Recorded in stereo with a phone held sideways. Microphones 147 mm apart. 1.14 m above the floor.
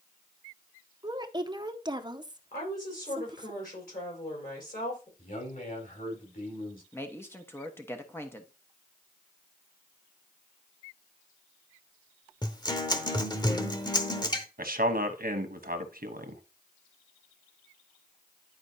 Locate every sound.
1.0 s a woman speaking: 30° right (ahead or behind), 0.7 m
2.5 s a woman speaking: 80° left, 5 m
5.2 s a man speaking: 75° left (ahead or behind), 4 m
6.9 s a man speaking: 15° left (ahead or behind), 1.2 m
12.4 s a guitar: 30° left (ahead or behind), 0.9 m
14.6 s a man speaking: 85° right, 1.0 m